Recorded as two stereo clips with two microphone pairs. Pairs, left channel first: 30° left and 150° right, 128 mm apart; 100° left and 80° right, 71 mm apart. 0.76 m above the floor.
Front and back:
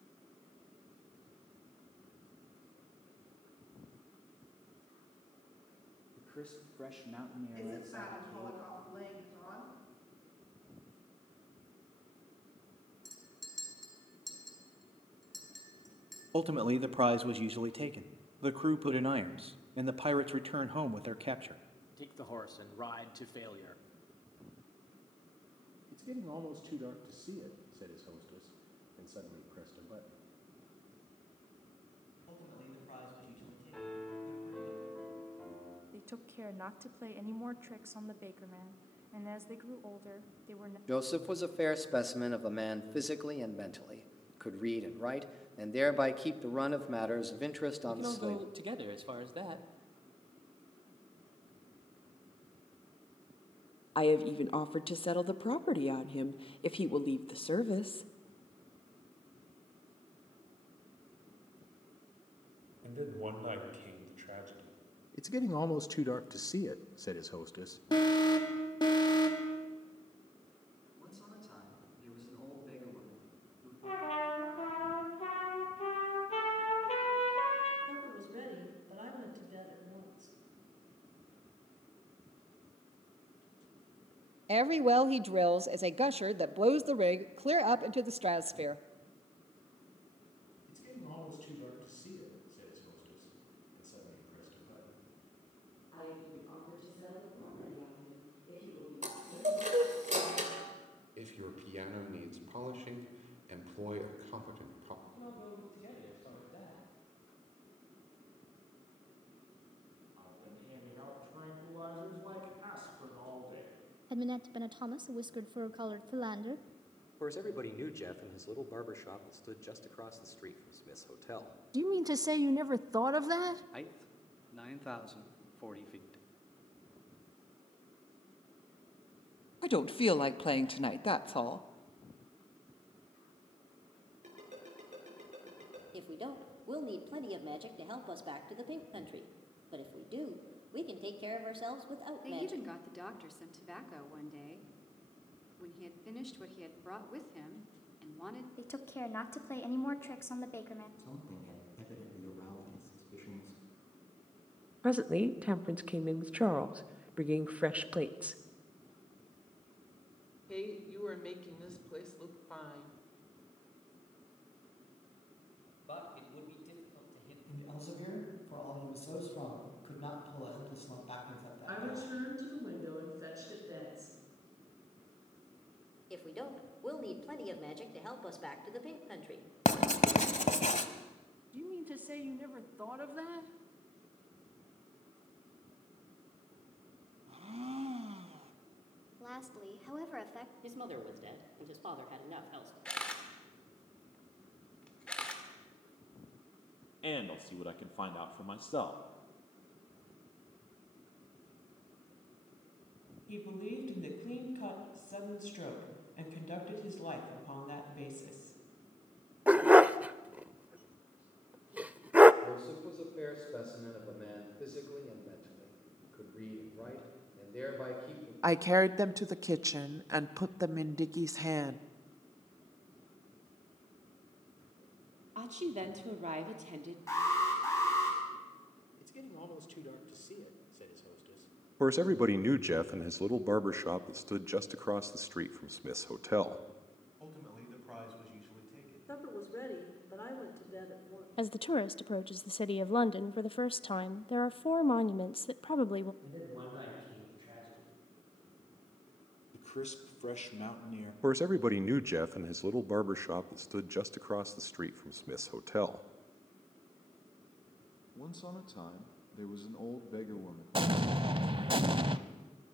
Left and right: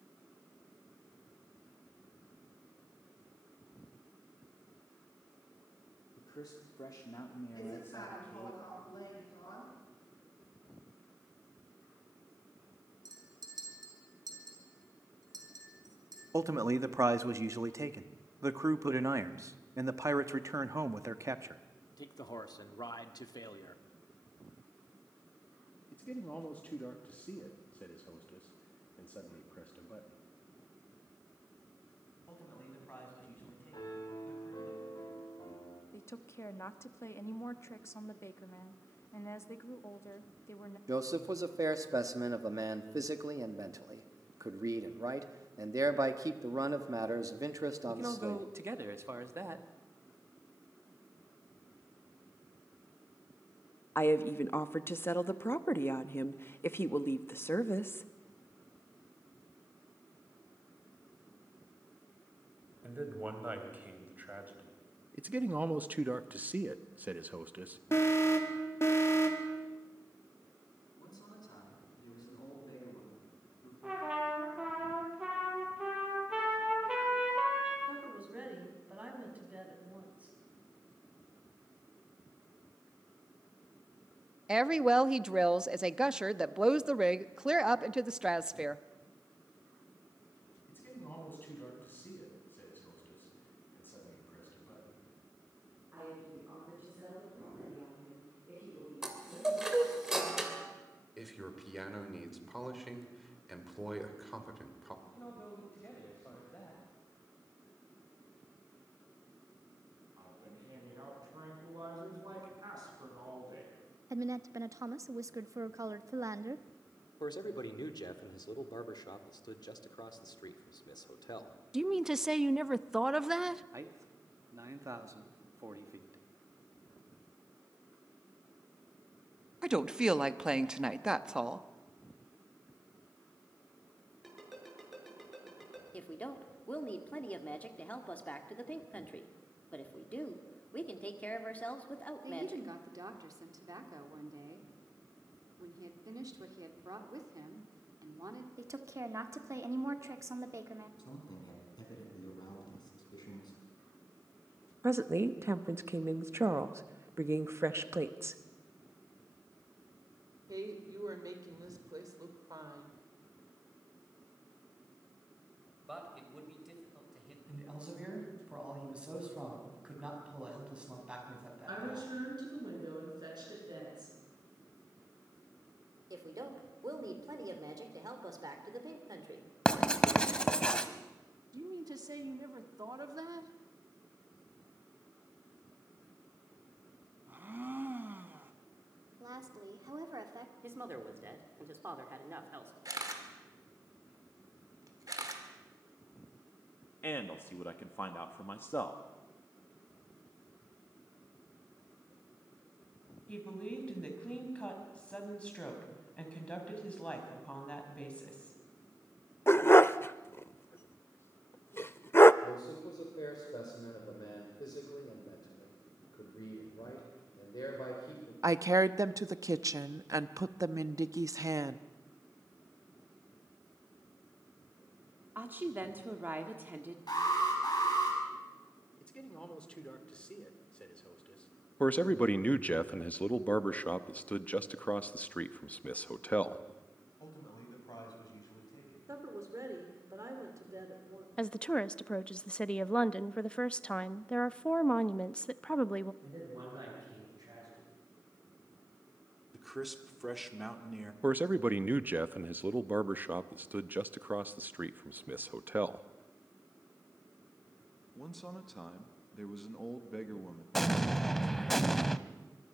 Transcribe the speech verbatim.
The crisp, fresh mountain air. Is it Simon Polikoff laying dawn? Ultimately, the prize was usually taken. The crew put in irons, and the pirates returned home with their capture. Take the horse and ride to failure. It's getting almost too dark to see it, said his hostess, and suddenly pressed a button. Ultimately, the prize was usually taken. They took care not to play any more tricks on the baker man, and as they grew older, they were... Joseph was a fair specimen of a man physically and mentally, could read and write, and thereby keep the run of matters of interest on the slave. We can all go together as far as that. I have even offered to settle the property on him if he will leave the service. And then one night came the tragedy. It's getting almost too dark to see it, said his hostess. Every well he drills is a gusher that blows the rig clear up into the stratosphere. It's getting almost too dark to see it, said his hostess, and suddenly pressed a button. I have been offered to sell the property on him if he will be. If your piano needs polishing, employ a competent polisher. We'll go together as far as that. I've been handing out tranquilizers like aspirin all day. Had Minette been a Thomas, a whiskered, fur-collared philander? Of course, everybody knew Jeff in his little barber shop that stood just across the street from Smith's Hotel. Do you mean to say you never thought of that? Height, nine thousand forty feet. I don't feel like playing tonight, that's all. If we don't, we'll need plenty of magic to help us back to the pink country. But if we do, we can take care of ourselves without magic. They even got the doctor some tobacco one day when he had finished what he had brought with him and wanted... They took care not to play any more tricks on the baker man. Something had evidently aroused his suspicions. Presently, Temperance came in with Charles, bringing fresh plates. Hey, you are making this place look fine. But it would be difficult to hit... And Elsevier, for all he was so strong, could not pull a helpless lump backwards up that I returned to the window and fetched it thence. If we don't, we'll need plenty of magic to help us back to the pink country. You mean to say you never thought of that? Ah. Lastly, however effective... His mother was dead, and his father had enough elsewhere. And I'll see what I can find out for myself. He believed in the clean-cut, sudden stroke, and conducted his life upon that basis. Joseph was a fair specimen of a man physically and mentally, could read and write, and thereby keep them... I carried them to the kitchen and put them in Dickie's hand. Ought you then to arrive attended? It's getting almost too dark to see it, said his hostess. Of course, everybody knew Jeff in his little barber shop that stood just across the street from Smith's Hotel. Ultimately, the prize was usually taken. Supper was ready, but I went to bed at once. As the tourist approaches the city of London for the first time, there are four monuments that probably will... And then one night came the tragedy. The crisp, fresh mountain air. Of course, everybody knew Jeff in his little barber shop that stood just across the street from Smith's Hotel. Once on a time, there was an old beggar woman.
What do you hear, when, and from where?
6.2 s a man speaking: 105° left, 1.9 m; by 8.5 s 175° left, 1.6 m
7.5 s a woman speaking: 100° left, 10 m
13.1 s a clink: 60° right, 4.5 m
16.3 s a man speaking: 115° right, 0.9 m
22.0 s a man speaking: 90° left, 1.2 m
25.9 s a man speaking: 165° left, 1.3 m
32.3 s a man speaking: 40° left, 7 m
33.7 s a piano: 115° left, 3 m
35.9 s a woman speaking: 145° left, 1.0 m
40.9 s a man speaking: 60° right, 1.2 m
47.9 s a man speaking: 120° right, 1.3 m
54.0 s a woman speaking: 55° left, 0.7 m
62.8 s a man speaking: 145° right, 3.5 m
65.1 s a man speaking: 25° right, 0.6 m
67.9 s an alarm: 70° left, 2 m
71.0 s a man speaking: 115° left, 9 m
73.8 s a trumpet: 5° right, 4.5 m
77.9 s a woman speaking: 145° right, 5 m
84.5 s a woman speaking: 155° right, 0.6 m
90.7 s a man speaking: 40° left, 6.5 m
95.9 s a woman speaking: 20° right, 9.5 m
99.0 s a chime: 160° right, 3 m
101.2 s a man speaking: 165° right, 2.5 m
105.0 s a man speaking: 40° left, 4.5 m
110.2 s a man speaking: 100° right, 7.5 m
114.1 s a woman speaking: 105° right, 0.7 m
117.2 s a man speaking: 95° left, 1.6 m
121.7 s a woman speaking: 155° right, 0.6 m
123.7 s a man speaking: 55° right, 1.5 m
129.6 s a woman speaking: 5° right, 0.8 m
134.2 s a ringtone: 170° right, 5.5 m
135.9 s a woman speaking: 170° left, 1.8 m
142.2 s a woman speaking: 60° right, 2 m
148.6 s a woman speaking: 40° right, 1.6 m
151.0 s a man speaking: 100° left, 6.5 m
154.8 s a woman speaking: 75° right, 0.9 m
160.5 s a woman speaking: 55° right, 3 m
165.9 s a man speaking: 10° left, 4.5 m
167.5 s a man speaking: 5° right, 6 m
171.7 s a woman speaking: 85° right, 9 m
176.1 s a woman speaking: 55° right, 3 m
179.7 s writing: 25° left, 1.2 m
181.5 s a woman speaking: 75° right, 1.8 m
187.3 s a blender: 135° right, 1.0 m
189.2 s a woman speaking: 60° right, 1.9 m
190.6 s a woman speaking: 130° right, 2.5 m
192.8 s a camera shutter: 50° right, 2.5 m
197.0 s a man speaking: 55° left, 0.9 m
203.3 s a woman speaking: 30° left, 4.5 m
209.5 s a dog barking: 140° left, 0.5 m
212.4 s a man speaking: 110° left, 3.5 m
218.4 s a woman speaking: 90° right, 0.7 m
225.3 s a woman speaking: 140° right, 1.5 m
227.1 s an alarm: 95° left, 7 m
229.0 s a man speaking: 25° left, 2 m
231.8 s a man speaking: 160° left, 0.8 m
237.2 s a man speaking: 125° left, 4.5 m
239.1 s a woman speaking: 40° right, 2.5 m
241.4 s a woman speaking: 30° left, 0.5 m
246.2 s a man speaking: 95° right, 10 m
249.5 s a man speaking: 10° left, 1.8 m
251.2 s a man speaking: 110° right, 0.6 m
258.1 s a man speaking: 15° left, 1.1 m
260.7 s an explosion: 175° right, 0.8 m